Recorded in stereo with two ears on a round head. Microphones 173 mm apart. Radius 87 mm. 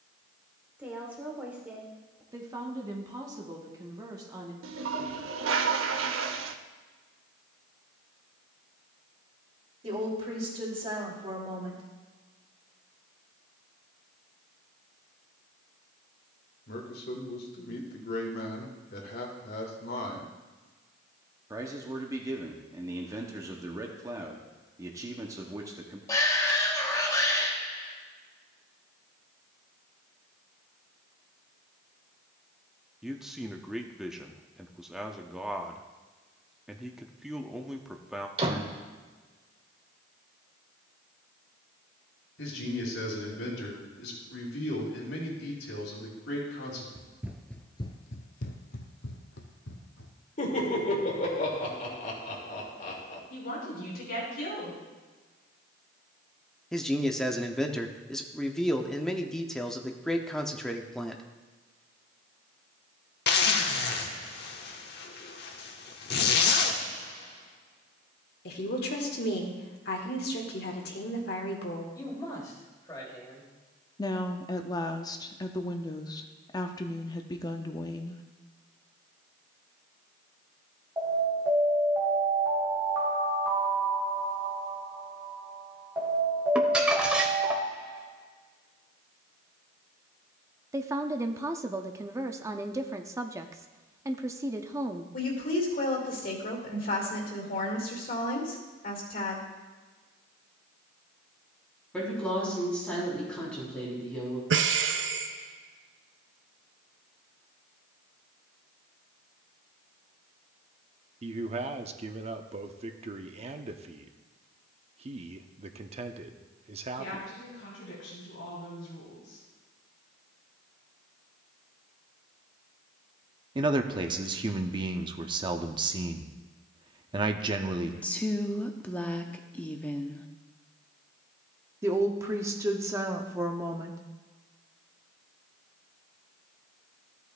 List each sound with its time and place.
0.8 s a woman speaking: 10° right (ahead or behind), 1.4 m
2.3 s a woman speaking: 20° right (ahead or behind), 1.2 m
4.6 s a toilet flushing: 85° right, 0.7 m
9.8 s a woman speaking: 35° right (ahead or behind), 3 m
16.7 s a man speaking: 55° left (ahead or behind), 1.9 m
21.5 s a man speaking: 20° right (ahead or behind), 0.9 m
26.1 s a shout: 15° left (ahead or behind), 1.2 m
33.0 s a man speaking: 5° right (ahead or behind), 0.6 m
38.4 s a door slam: 30° right (ahead or behind), 1.3 m
42.4 s a man speaking: 75° left (ahead or behind), 3.5 m
47.0 s running footsteps: 25° right (ahead or behind), 0.8 m; by 50.1 s 75° left (ahead or behind), 2 m
50.4 s laughter: 45° left (ahead or behind), 2.5 m
53.3 s a woman speaking: 55° left (ahead or behind), 5 m
56.7 s a man speaking: 5° left (ahead or behind), 0.8 m
63.3 s a zipper: 60° left (ahead or behind), 1.0 m
68.5 s a woman speaking: 60° left (ahead or behind), 1.7 m
72.0 s a man speaking: 20° left (ahead or behind), 2.5 m
74.0 s a woman speaking: 20° left (ahead or behind), 0.6 m
81.0 s an alarm: 15° right (ahead or behind), 3.5 m
86.5 s crumpling: 5° right (ahead or behind), 1.0 m
90.7 s a woman speaking: 15° right (ahead or behind), 0.6 m
95.1 s a woman speaking: 50° left (ahead or behind), 2.5 m
101.9 s a woman speaking: 5° left (ahead or behind), 4 m
104.5 s breathing: 70° right (ahead or behind), 0.6 m
111.2 s a man speaking: 35° right (ahead or behind), 0.7 m
117.0 s a woman speaking: 70° left (ahead or behind), 3 m
123.5 s a man speaking: 25° right (ahead or behind), 0.6 m
128.0 s a woman speaking: 10° left (ahead or behind), 0.7 m
131.8 s a woman speaking: 15° right (ahead or behind), 0.8 m